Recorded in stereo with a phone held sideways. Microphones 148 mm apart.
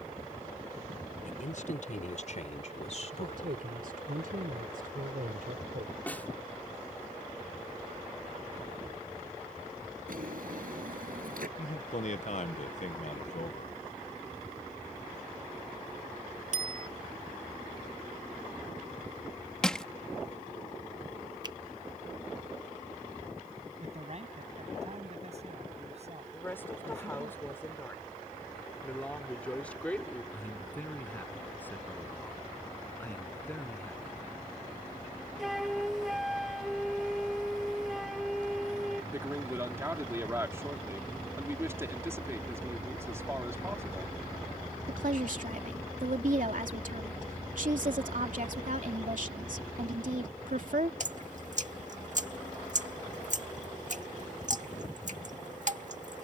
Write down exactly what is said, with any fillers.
The instantaneous change was stopped. Taking us twenty minutes to arrange a port. Plenty of time to think about it, Joel. The rest of the house was in dark. Milan rejoiced greatly. I am very happy, said Milan. I am very happy. The groom would undoubtedly arrive shortly, and we wish to anticipate his movements as far as possible. The pleasure striving, the libido as we term it, chooses its objects without inhibitions, and indeed prefer.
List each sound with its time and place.
1.2 s a man speaking: 60° left (ahead or behind); by 3.7 s 45° left (ahead or behind)
3.1 s a woman speaking: 75° right (ahead or behind)
6.1 s a snare drum: 10° left (ahead or behind)
10.1 s a drawer: 70° right (ahead or behind)
11.6 s a man speaking: 55° left (ahead or behind)
16.5 s a bicycle bell: 65° right (ahead or behind)
19.6 s crushing: 5° left (ahead or behind)
21.4 s a finger snap: 30° right (ahead or behind)
23.8 s a man speaking: 50° right (ahead or behind)
26.3 s a woman speaking: 15° left (ahead or behind)
28.8 s a man speaking: 10° left (ahead or behind)
30.3 s a man speaking: 10° left (ahead or behind)
35.4 s a flute: centre (ahead or behind)
39.1 s a man speaking: 15° right (ahead or behind)
44.9 s a woman speaking: 65° right (ahead or behind)
51.0 s dripping: 55° right (ahead or behind)